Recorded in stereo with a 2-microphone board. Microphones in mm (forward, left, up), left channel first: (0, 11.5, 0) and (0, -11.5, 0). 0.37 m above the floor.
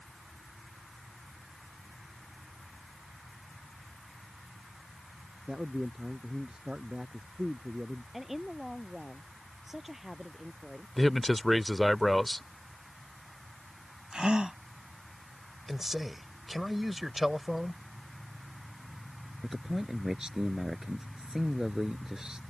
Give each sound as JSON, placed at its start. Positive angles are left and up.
{"t": 5.5, "sound": "a man speaking", "side_deg": -35}
{"t": 8.1, "sound": "a woman speaking", "side_deg": -10}
{"t": 11.0, "sound": "a man speaking", "side_deg": 5}
{"t": 14.1, "sound": "a gasp", "side_deg": -45}
{"t": 15.7, "sound": "a man speaking", "side_deg": -15}
{"t": 19.4, "sound": "a man speaking", "side_deg": -35}